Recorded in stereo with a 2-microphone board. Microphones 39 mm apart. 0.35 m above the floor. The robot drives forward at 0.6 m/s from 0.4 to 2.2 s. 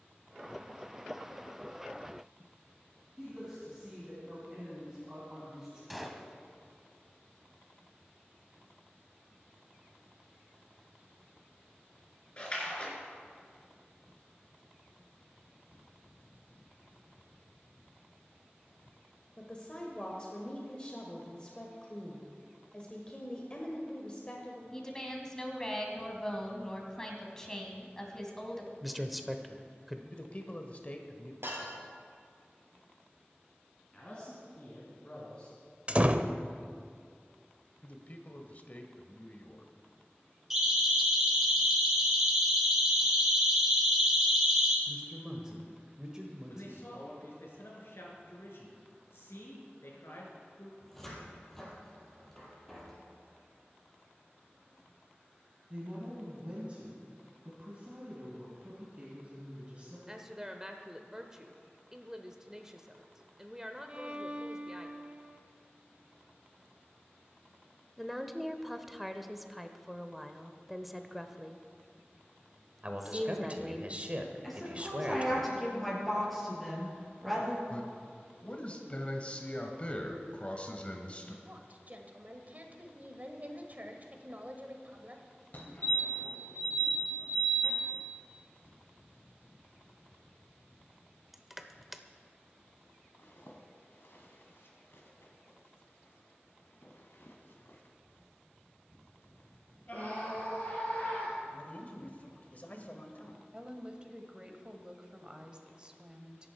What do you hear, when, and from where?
3.2 s a man speaking: 15° right (ahead or behind), 3 m
5.9 s a gunshot: centre (ahead or behind), 1.1 m
12.4 s a splash: 30° left (ahead or behind), 4 m
19.4 s a woman speaking: 25° left (ahead or behind), 1.6 m
24.7 s a woman speaking: 15° left (ahead or behind), 2.5 m
28.8 s a man speaking: centre (ahead or behind), 1.0 m
30.1 s a man speaking: 35° left (ahead or behind), 1.0 m
31.4 s breaking glass: 75° right (ahead or behind), 3.5 m
33.9 s a man speaking: 25° left (ahead or behind), 3.5 m
35.9 s a door slam: 35° right (ahead or behind), 0.7 m
37.8 s a man speaking: 40° left (ahead or behind), 1.4 m
40.5 s a siren: 10° right (ahead or behind), 6 m; by 44.8 s 15° right (ahead or behind), 3.5 m
44.9 s a man speaking: 15° right (ahead or behind), 1.5 m
46.5 s a man speaking: 80° left, 4 m
50.8 s a cupboard door: 10° left (ahead or behind), 4 m
55.7 s a woman speaking: 30° right (ahead or behind), 2.5 m
60.1 s a woman speaking: 15° right (ahead or behind), 0.8 m
63.9 s a violin: 35° right (ahead or behind), 0.8 m
68.0 s a woman speaking: 5° right (ahead or behind), 0.9 m
72.8 s a man speaking: 35° right (ahead or behind), 1.5 m
74.4 s a woman speaking: centre (ahead or behind), 6 m
77.7 s a man speaking: 30° left (ahead or behind), 1.5 m
81.5 s a woman speaking: 45° right (ahead or behind), 1.5 m
85.5 s a fire alarm: 45° left (ahead or behind), 3 m
91.3 s crushing: 5° right (ahead or behind), 0.8 m
93.2 s a zipper: 70° left (ahead or behind), 2 m
99.9 s a scream: 40° left (ahead or behind), 7 m
101.5 s a man speaking: 40° left (ahead or behind), 1.7 m
103.5 s a woman speaking: 25° right (ahead or behind), 1.6 m